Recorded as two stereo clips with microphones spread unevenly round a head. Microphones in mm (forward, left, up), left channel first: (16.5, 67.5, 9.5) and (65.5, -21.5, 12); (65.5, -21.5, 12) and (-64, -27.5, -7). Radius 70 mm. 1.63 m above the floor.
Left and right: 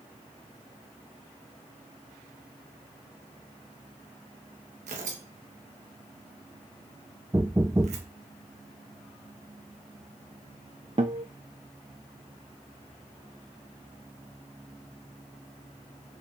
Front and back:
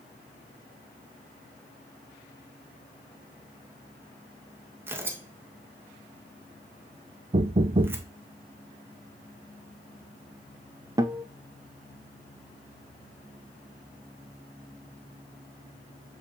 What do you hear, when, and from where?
4.9 s tearing paper: 105° right, 2.5 m
7.3 s knocking: 135° right, 0.7 m
11.0 s a guitar: 115° right, 1.1 m